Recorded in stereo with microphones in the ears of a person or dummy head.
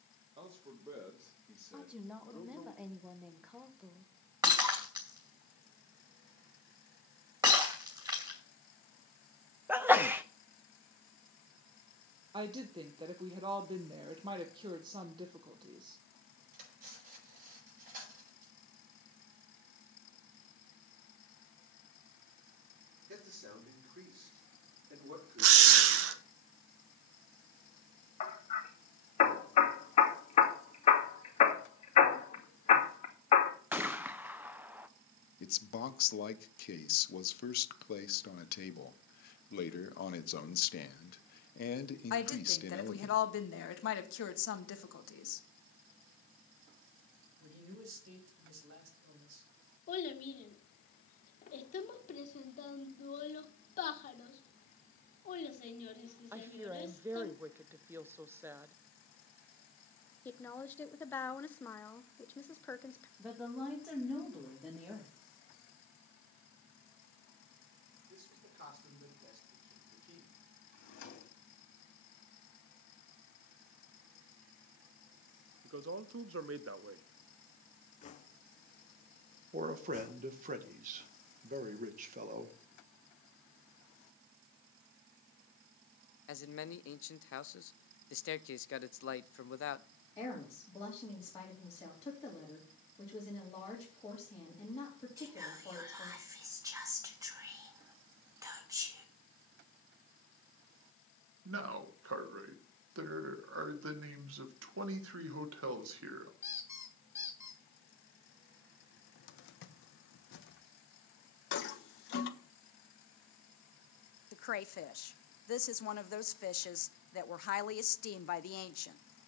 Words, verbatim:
As for birds, he said, I do not I remember know. anyone named Carthor. I did think that if we had all been there, it might have cured some difficulties. Yet the sound increased, and what could Its box-like case was first placed on a table, later on its own stand, and increased in I did think that elegance. If we had all been there, it might have cured some difficulties. But he knew escaped from his last illness. Hola, miren. Estamos presentando a los pájaros. Hola, señores y señoras. I fear I am very wicked to feel so sad. He acknowledged it with a bow and a smile, which Missus Perkins... But the lions are nobler than the earth. This was the costume that best became the king. Because all tubes are made that way. Or a friend of Freddie's, very rich fellow. As in many ancient houses, the staircase got its light from without. Aramis, blushing in spite of himself, took the letter, which was in a large coarse hand and not particular for its life. Life is just a dream, don't you? Now, Cartwright, there are the names of twenty-three hotels here. The crayfish. This is one of those fishes that were highly esteemed by the ancients.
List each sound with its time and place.
0.4 s a man speaking: 35° right (ahead or behind), 1.2 m; by 2.7 s 20° left (ahead or behind), 2 m
1.7 s a woman speaking: 5° right (ahead or behind), 1.2 m
4.4 s breaking glass: 20° right (ahead or behind), 2.5 m
9.7 s a sneeze: 10° right (ahead or behind), 0.6 m
12.3 s a woman speaking: 25° right (ahead or behind), 1.0 m
16.5 s cutlery clinking: 50° right (ahead or behind), 5.5 m
23.1 s a man speaking: 60° right (ahead or behind), 4.5 m
25.4 s a drill: 80° right, 1.0 m
28.2 s hammering: 40° left (ahead or behind), 2 m
33.7 s a gunshot: 10° right (ahead or behind), 0.6 m
35.4 s a man speaking: 55° left (ahead or behind), 1.0 m
42.1 s a woman speaking: 75° left (ahead or behind), 1.6 m
47.4 s a man speaking: 90° right, 3 m
49.9 s a child speaking: 45° left (ahead or behind), 2 m
56.3 s a woman speaking: 15° right (ahead or behind), 0.6 m
60.2 s a woman speaking: 10° left (ahead or behind), 0.7 m
63.2 s a woman speaking: centre (ahead or behind), 2 m
68.1 s a man speaking: 60° right (ahead or behind), 5 m
70.7 s a drawer: 55° left (ahead or behind), 3 m
75.6 s a man speaking: 70° right (ahead or behind), 0.6 m
78.0 s knocking: 40° left (ahead or behind), 0.8 m
79.5 s a man speaking: 45° right (ahead or behind), 1.2 m
86.3 s a man speaking: 65° left (ahead or behind), 0.5 m
90.2 s a woman speaking: 15° left (ahead or behind), 3 m
95.2 s whispering: 15° right (ahead or behind), 1.9 m
101.5 s a man speaking: 80° right, 1.5 m
106.4 s a squeak: 15° right (ahead or behind), 0.8 m
108.8 s a cupboard door: 65° left (ahead or behind), 1.1 m
111.5 s a toilet flushing: 60° left (ahead or behind), 1.3 m
114.3 s a woman speaking: 55° left (ahead or behind), 0.6 m